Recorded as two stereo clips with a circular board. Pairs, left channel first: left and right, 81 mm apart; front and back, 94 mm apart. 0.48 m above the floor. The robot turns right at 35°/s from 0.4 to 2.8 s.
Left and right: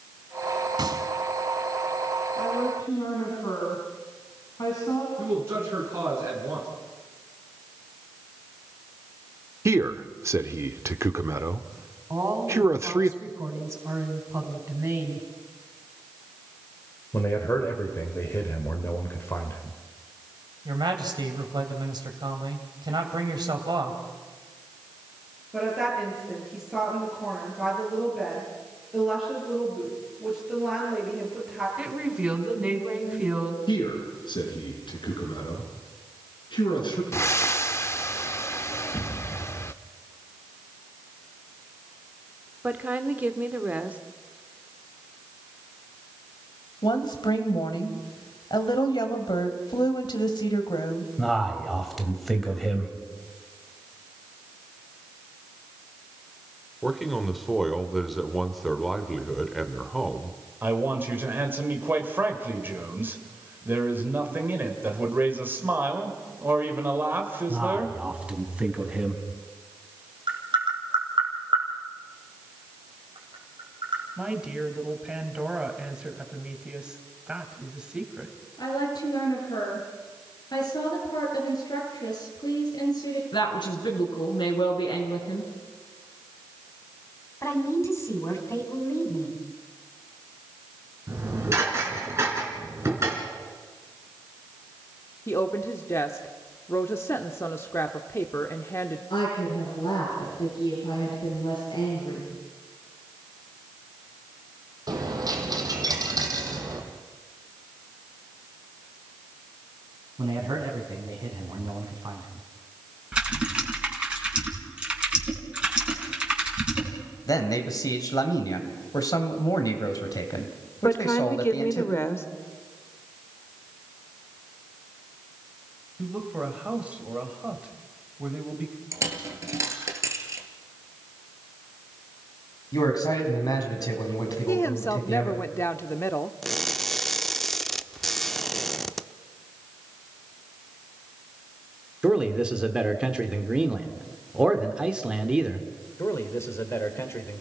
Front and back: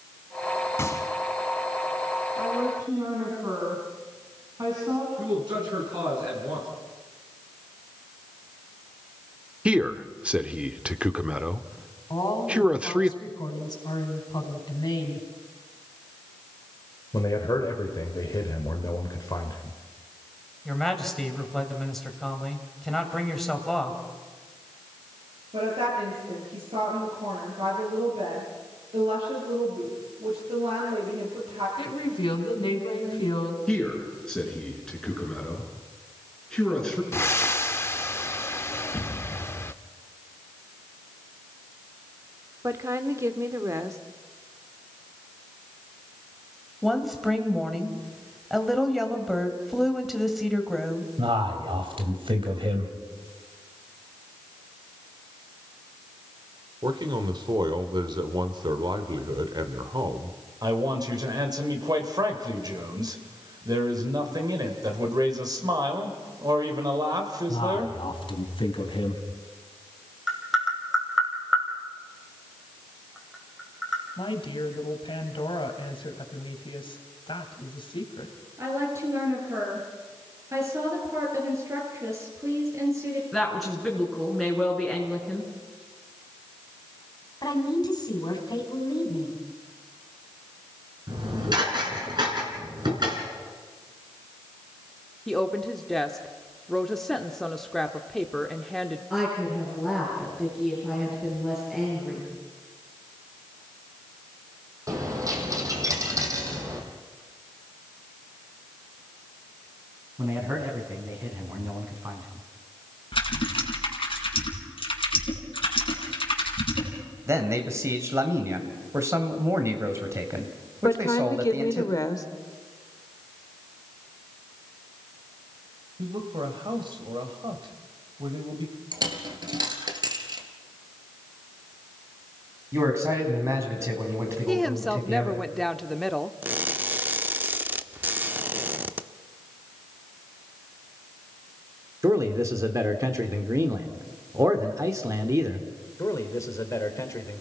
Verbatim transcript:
I like to learn of her. I thought we will judge her cause at once. Here, said he to Cucumetto, all here are three recordings are in the public domain. When they had heard everything, they hid him where no one could find him. Your Majesty, replied the minister calmly, cannot bring yourself off. But at that instant he saw in the corner, by the little bed, the luscious little booth, which the landlady had protected. It revealed the neighboring field. Here, said he to Cucumetto, here are three... But kindly give me the rest. One spring morning, a little yellow bird flew into the cedar grove. I often think of him. Working on the soil that is at once their livelihood and their home. I want you to answer me quite frankly, Jones. There is nothing in it that would raise a smile, or even a laugh, is there? I often think of him. My dear little Pandora, answered Epimetheus, that is a secret. I like to learn of her. I saw the part of instructress pleased and suited. That which is biblical may well be Anglican. But I mean to see where fate will lead me. He opened his desk, wrote a sentence on a scrap of paper, and handed... I could have laughed at Vicky if I had been less angry. When they had heard everything, they hid him where no one could find him. Then they besieged Laminia, where some more Negroes were taken, which but they sold at the end. The rest. You look for a house or a hut where they will be. You were excited and imaginative when you went to the. He old himself never went down to the middle. Surely this is a better country than Greenland, or than Iceland either. Surely this is a better country than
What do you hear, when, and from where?
0.8 s a gunshot: 60° right, 1.5 m; by 1.1 s 50° right, 1.5 m
2.4 s a woman speaking: 115° left, 5 m; by 5.1 s 130° left, 5 m
5.2 s a man speaking: 145° right, 5.5 m
9.7 s a man speaking: 110° right, 0.8 m
12.1 s a woman speaking: 40° right, 4.5 m
17.1 s a man speaking: 40° left, 1.7 m
20.6 s a man speaking: 85° right, 3 m
25.5 s a woman speaking: 175° right, 9.5 m
31.8 s a woman speaking: 15° right, 4.5 m
33.7 s a man speaking: 85° left, 5.5 m
37.1 s breathing: 50° left, 0.6 m
42.6 s a woman speaking: 145° right, 1.3 m
46.8 s a woman speaking: 90° left, 2 m
51.2 s a man speaking: straight behind, 2.5 m
56.8 s a man speaking: straight behind, 1.2 m
60.6 s a man speaking: 150° right, 2.5 m
67.5 s a man speaking: 15° right, 3.5 m
70.3 s tapping: 95° right, 3 m
74.2 s a woman speaking: 15° right, 3 m
78.6 s a woman speaking: 120° left, 7 m
83.3 s a woman speaking: 90° left, 6 m
87.4 s a woman speaking: 40° left, 4 m
91.1 s dishes clattering: 145° right, 4 m
95.3 s a woman speaking: 85° left, 1.0 m
99.1 s a woman speaking: 95° left, 7.5 m
104.9 s a dropped coin: 130° right, 2.5 m
110.2 s a man speaking: 125° right, 4 m
113.1 s typing on a keyboard: 15° right, 3.5 m
117.3 s a man speaking: 125° left, 2.5 m
120.8 s a woman speaking: 40° left, 1.3 m
126.0 s a man speaking: 165° right, 2.5 m
128.9 s a dropped coin: 140° right, 2.0 m
132.7 s a man speaking: 125° left, 4 m
134.5 s a woman speaking: 85° left, 0.8 m
136.4 s crushing: 170° left, 0.6 m
142.0 s a man speaking: 160° right, 1.2 m
146.0 s a man speaking: 45° left, 2.0 m